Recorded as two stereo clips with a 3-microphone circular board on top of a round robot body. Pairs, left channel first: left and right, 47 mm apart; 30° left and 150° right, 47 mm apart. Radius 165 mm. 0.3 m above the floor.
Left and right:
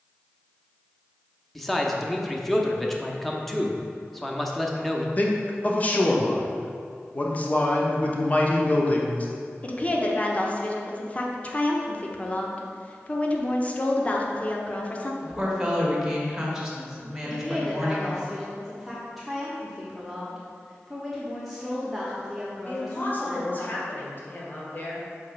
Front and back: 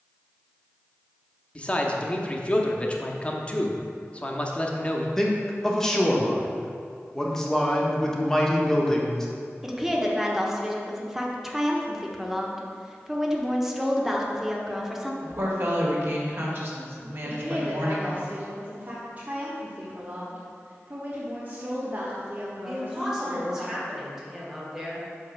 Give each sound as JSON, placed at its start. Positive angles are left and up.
{"t": 1.6, "sound": "a man speaking", "azimuth_deg": 10, "distance_m": 1.2}
{"t": 5.2, "sound": "a man speaking", "azimuth_deg": 100, "distance_m": 1.4}
{"t": 9.6, "sound": "a woman speaking", "azimuth_deg": 130, "distance_m": 1.3}
{"t": 15.2, "sound": "a woman speaking", "azimuth_deg": -165, "distance_m": 2.0}
{"t": 17.2, "sound": "a woman speaking", "azimuth_deg": 180, "distance_m": 1.6}
{"t": 22.6, "sound": "a woman speaking", "azimuth_deg": 130, "distance_m": 2.0}